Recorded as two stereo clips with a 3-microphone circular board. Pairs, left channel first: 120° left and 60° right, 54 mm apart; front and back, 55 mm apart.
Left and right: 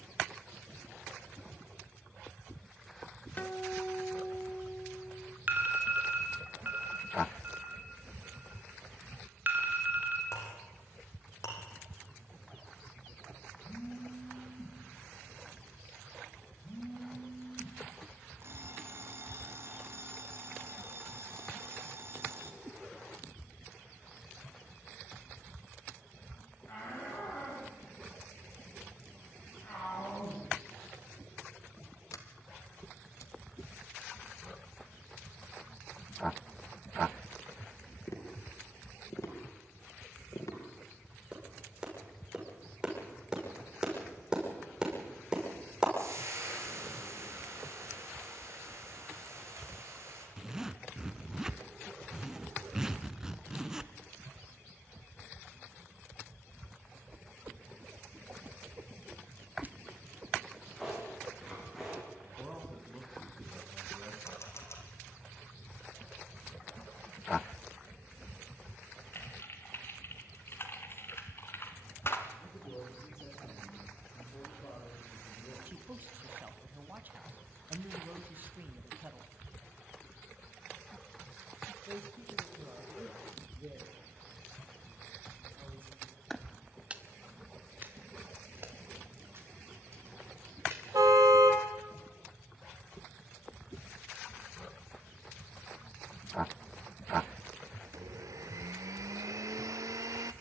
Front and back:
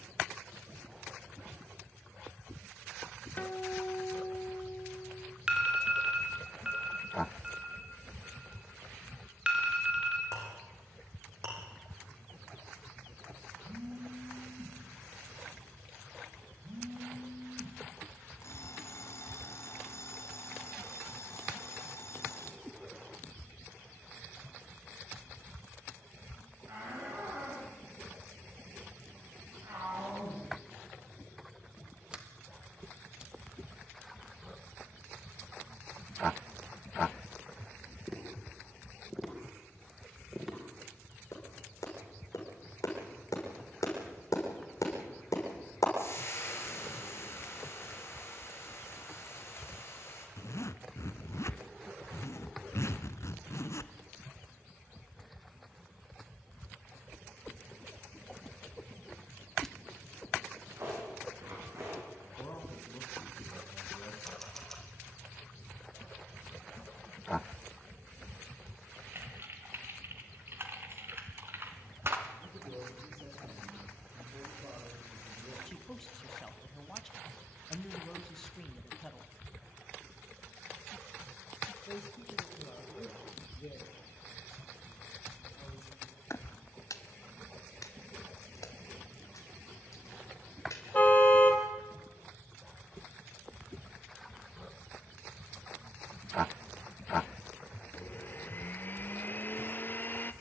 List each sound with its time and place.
3.4 s a guitar: 60° left, 0.7 m
5.5 s an alarm: 110° right, 3.5 m
10.3 s a clink: 150° left, 5 m
13.6 s a phone buzzing: 175° left, 7.5 m
18.4 s an alarm clock: 25° right, 1.8 m
22.6 s a cat meowing: 105° right, 0.6 m
26.7 s a shout: 165° left, 8.5 m
32.1 s a sliding door: 105° left, 1.5 m
38.1 s tapping: 95° left, 3.5 m
41.3 s a clap: 15° left, 6.5 m
46.0 s frying: 35° right, 4 m
50.4 s a zipper: 20° left, 0.7 m
57.1 s a whoosh: 75° right, 0.8 m
60.4 s a drawer: 150° right, 8 m
62.4 s a man speaking: 15° left, 2 m
64.2 s a camera shutter: 85° left, 3 m
69.1 s typing on a keyboard: 150° left, 1.9 m
72.4 s a man speaking: 160° left, 7.5 m
75.7 s a man speaking: 80° right, 1.1 m
81.9 s a man speaking: 10° right, 4 m
86.3 s footsteps: 30° left, 0.8 m; by 90.8 s 20° right, 4 m
90.9 s a car horn: 65° right, 3 m
97.8 s a blender: 55° right, 0.6 m